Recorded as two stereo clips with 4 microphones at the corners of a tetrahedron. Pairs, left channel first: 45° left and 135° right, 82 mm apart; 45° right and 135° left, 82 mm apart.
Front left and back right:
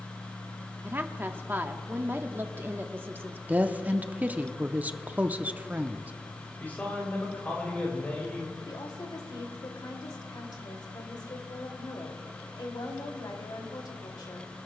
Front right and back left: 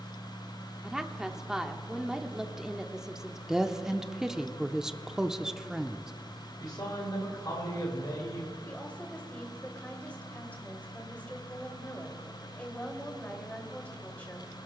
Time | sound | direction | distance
0.8 | a woman speaking | 150° right | 1.0 m
3.5 | a woman speaking | 155° right | 0.6 m
6.6 | a man speaking | 20° right | 3.5 m
8.7 | a woman speaking | 25° left | 2 m